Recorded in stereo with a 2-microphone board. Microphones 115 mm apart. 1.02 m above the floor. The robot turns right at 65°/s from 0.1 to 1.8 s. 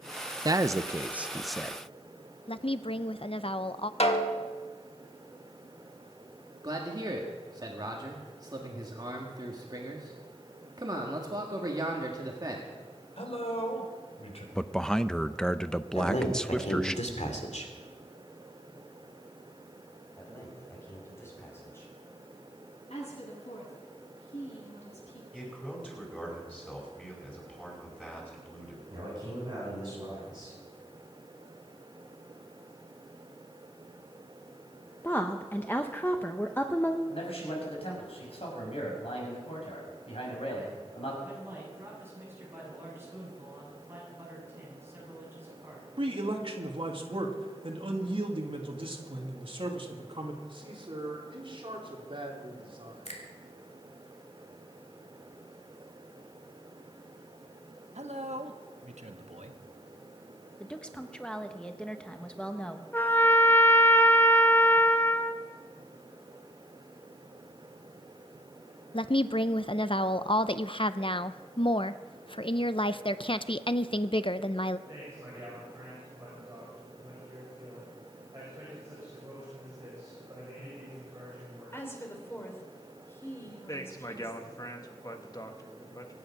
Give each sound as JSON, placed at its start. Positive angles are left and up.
{"t": 0.5, "sound": "a man speaking", "azimuth_deg": -70, "distance_m": 0.5}
{"t": 2.5, "sound": "a woman speaking", "side_deg": 55, "distance_m": 0.5}
{"t": 4.0, "sound": "a snare drum", "side_deg": 65, "distance_m": 1.3}
{"t": 6.6, "sound": "a man speaking", "side_deg": -35, "distance_m": 1.7}
{"t": 13.2, "sound": "a man speaking", "side_deg": 65, "distance_m": 3.5}
{"t": 14.6, "sound": "a man speaking", "side_deg": 5, "distance_m": 0.6}
{"t": 15.9, "sound": "a man speaking", "side_deg": 80, "distance_m": 2.5}
{"t": 20.2, "sound": "a man speaking", "side_deg": 25, "distance_m": 6.0}
{"t": 22.9, "sound": "a woman speaking", "side_deg": 70, "distance_m": 9.0}
{"t": 25.3, "sound": "a man speaking", "side_deg": 10, "distance_m": 5.0}
{"t": 28.9, "sound": "a man speaking", "side_deg": -35, "distance_m": 10.0}
{"t": 35.0, "sound": "a woman speaking", "side_deg": 15, "distance_m": 0.8}
{"t": 37.1, "sound": "a man speaking", "side_deg": 60, "distance_m": 6.0}
{"t": 41.2, "sound": "a man speaking", "side_deg": -20, "distance_m": 7.5}
{"t": 46.0, "sound": "a man speaking", "side_deg": -50, "distance_m": 2.0}
{"t": 50.4, "sound": "a man speaking", "side_deg": -50, "distance_m": 3.0}
{"t": 53.0, "sound": "a finger snap", "side_deg": 70, "distance_m": 2.5}
{"t": 58.0, "sound": "a man speaking", "side_deg": -75, "distance_m": 1.4}
{"t": 60.6, "sound": "a woman speaking", "side_deg": 10, "distance_m": 1.2}
{"t": 62.9, "sound": "a trumpet", "side_deg": 20, "distance_m": 1.2}
{"t": 68.9, "sound": "a woman speaking", "side_deg": 50, "distance_m": 0.5}
{"t": 74.9, "sound": "a man speaking", "side_deg": -25, "distance_m": 5.5}
{"t": 81.7, "sound": "a woman speaking", "side_deg": 20, "distance_m": 3.5}
{"t": 83.7, "sound": "a man speaking", "side_deg": 35, "distance_m": 1.6}